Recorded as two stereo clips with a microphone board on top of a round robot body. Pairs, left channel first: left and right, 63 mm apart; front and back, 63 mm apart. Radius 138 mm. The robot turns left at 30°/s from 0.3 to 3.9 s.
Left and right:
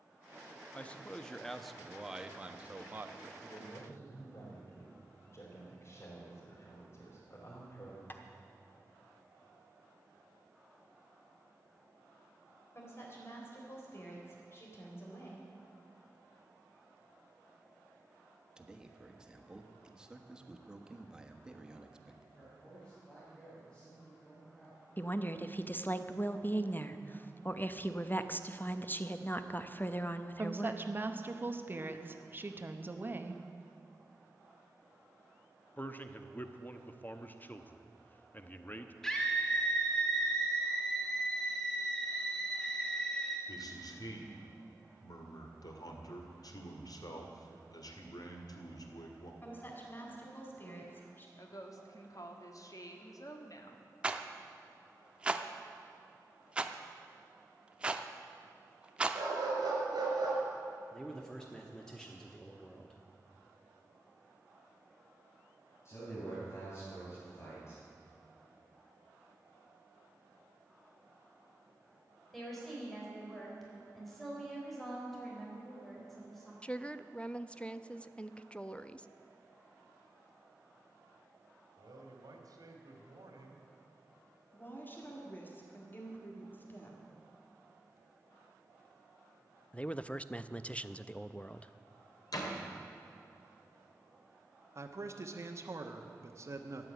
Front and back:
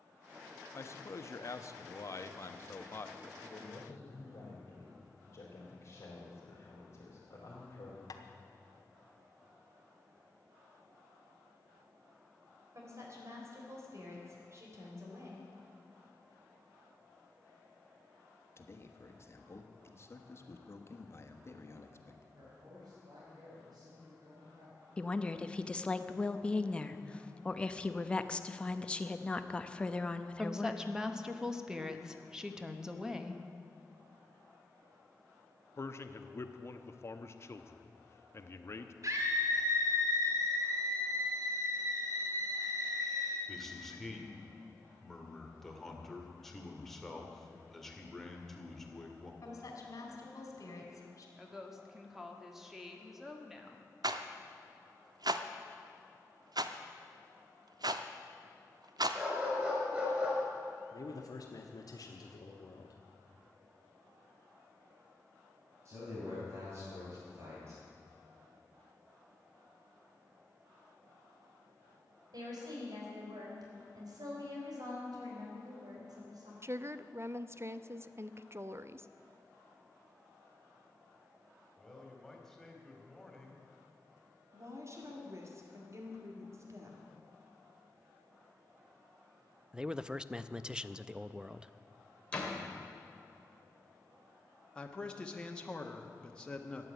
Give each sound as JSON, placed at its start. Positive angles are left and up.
{"t": 0.7, "sound": "a man speaking", "azimuth_deg": 30, "distance_m": 0.9}
{"t": 3.4, "sound": "a man speaking", "azimuth_deg": 60, "distance_m": 4.0}
{"t": 8.1, "sound": "tapping", "azimuth_deg": 30, "distance_m": 1.0}
{"t": 12.8, "sound": "a woman speaking", "azimuth_deg": 140, "distance_m": 4.0}
{"t": 18.6, "sound": "a man speaking", "azimuth_deg": -15, "distance_m": 1.5}
{"t": 22.4, "sound": "a man speaking", "azimuth_deg": 170, "distance_m": 4.5}
{"t": 25.0, "sound": "a woman speaking", "azimuth_deg": 60, "distance_m": 0.9}
{"t": 30.4, "sound": "a woman speaking", "azimuth_deg": -105, "distance_m": 1.2}
{"t": 35.8, "sound": "a man speaking", "azimuth_deg": 35, "distance_m": 1.1}
{"t": 39.0, "sound": "a scream", "azimuth_deg": 170, "distance_m": 1.3}
{"t": 43.5, "sound": "a man speaking", "azimuth_deg": 85, "distance_m": 2.0}
{"t": 49.4, "sound": "a woman speaking", "azimuth_deg": 35, "distance_m": 3.5}
{"t": 51.4, "sound": "a woman speaking", "azimuth_deg": 95, "distance_m": 1.7}
{"t": 54.0, "sound": "a rattle", "azimuth_deg": -165, "distance_m": 0.6}
{"t": 59.1, "sound": "a dog barking", "azimuth_deg": -110, "distance_m": 5.0}
{"t": 60.9, "sound": "a man speaking", "azimuth_deg": 10, "distance_m": 1.2}
{"t": 65.8, "sound": "a man speaking", "azimuth_deg": 135, "distance_m": 4.5}
{"t": 72.3, "sound": "a woman speaking", "azimuth_deg": 175, "distance_m": 3.5}
{"t": 76.6, "sound": "a woman speaking", "azimuth_deg": 155, "distance_m": 0.7}
{"t": 81.8, "sound": "a man speaking", "azimuth_deg": -85, "distance_m": 2.5}
{"t": 84.5, "sound": "a woman speaking", "azimuth_deg": 145, "distance_m": 2.5}
{"t": 89.7, "sound": "a man speaking", "azimuth_deg": 125, "distance_m": 0.6}
{"t": 92.3, "sound": "a door slam", "azimuth_deg": 75, "distance_m": 2.5}
{"t": 94.8, "sound": "a man speaking", "azimuth_deg": -70, "distance_m": 1.2}